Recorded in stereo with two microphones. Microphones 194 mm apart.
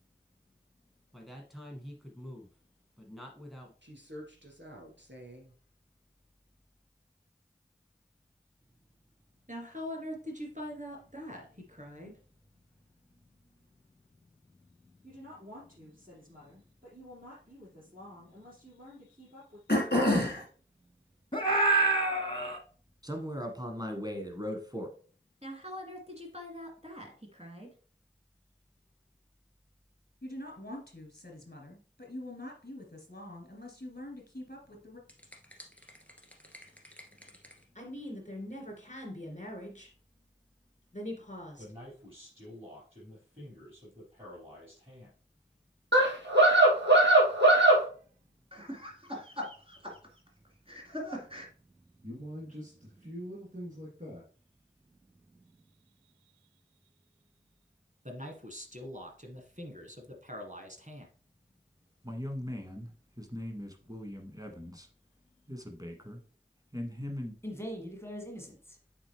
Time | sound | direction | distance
1.1 | a man speaking | centre (ahead or behind) | 1.3 m
3.8 | a woman speaking | 65° right (ahead or behind) | 2.5 m
9.5 | a woman speaking | 40° right (ahead or behind) | 2 m
15.0 | a woman speaking | 45° right (ahead or behind) | 5 m
19.7 | throat clearing | 55° left (ahead or behind) | 3 m
21.3 | a scream | 25° left (ahead or behind) | 1.1 m
23.0 | a man speaking | 20° right (ahead or behind) | 1.1 m
25.4 | a woman speaking | 30° right (ahead or behind) | 2 m
30.2 | a woman speaking | 50° left (ahead or behind) | 2.5 m
35.1 | a finger snap | 5° left (ahead or behind) | 1.8 m
37.8 | a woman speaking | 35° left (ahead or behind) | 2.5 m
41.6 | a man speaking | 30° right (ahead or behind) | 4.5 m
45.9 | a scream | 60° right (ahead or behind) | 5 m
48.5 | laughter | 30° right (ahead or behind) | 2 m
52.0 | a man speaking | 40° right (ahead or behind) | 2.5 m
58.0 | a man speaking | 40° right (ahead or behind) | 1.4 m
62.0 | a man speaking | 20° right (ahead or behind) | 1.2 m
67.4 | a man speaking | 10° left (ahead or behind) | 1.4 m